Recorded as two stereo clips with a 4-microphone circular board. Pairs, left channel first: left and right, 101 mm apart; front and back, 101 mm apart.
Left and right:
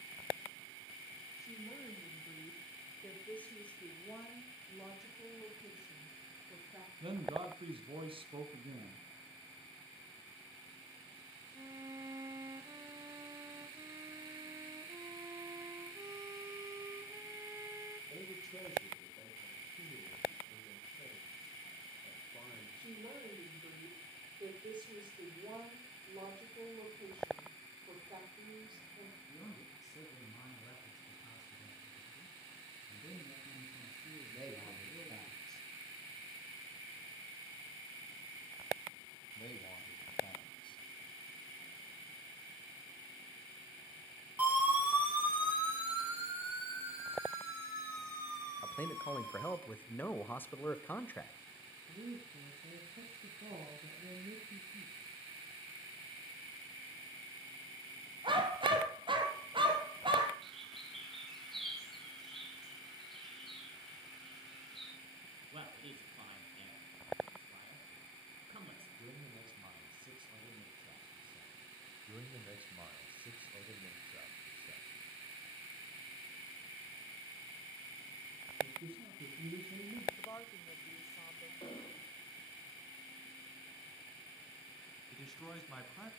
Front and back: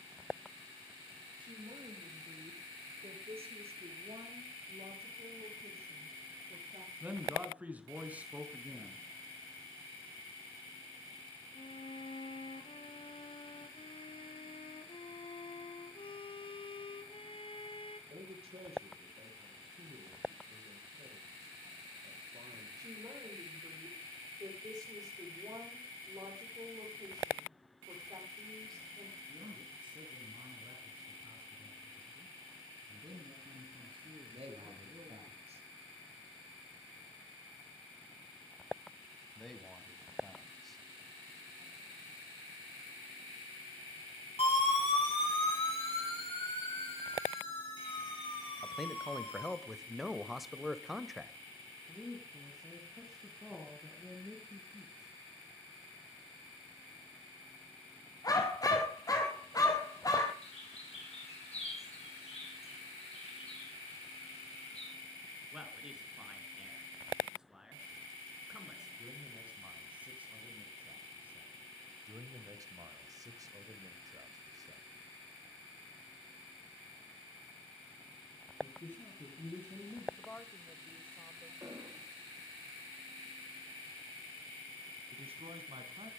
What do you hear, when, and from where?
1.4 s a woman speaking: 145° left, 5 m; by 6.9 s 160° right, 5 m
7.0 s a man speaking: 105° right, 3 m
11.6 s a violin: 30° right, 1.0 m
18.1 s a man speaking: 175° left, 9 m
22.8 s a woman speaking: 130° right, 9 m
29.3 s a man speaking: 145° left, 5.5 m
34.3 s a man speaking: 175° left, 5 m
39.4 s a man speaking: 90° left, 2 m
44.4 s a siren: 15° right, 9 m; by 49.6 s 35° right, 9.5 m
48.6 s a man speaking: 95° left, 1.0 m
51.9 s a woman speaking: 85° right, 3 m
58.2 s a dog barking: 55° right, 3.5 m
60.4 s a bird: straight ahead, 5.5 m
65.5 s a man speaking: 95° right, 3.5 m
69.0 s a man speaking: 105° right, 3 m
72.1 s a man speaking: 155° right, 1.7 m
78.6 s a man speaking: 70° right, 4.5 m
80.2 s a woman speaking: 70° left, 0.9 m
81.6 s an explosion: 125° left, 3.5 m
85.1 s a man speaking: 175° left, 3 m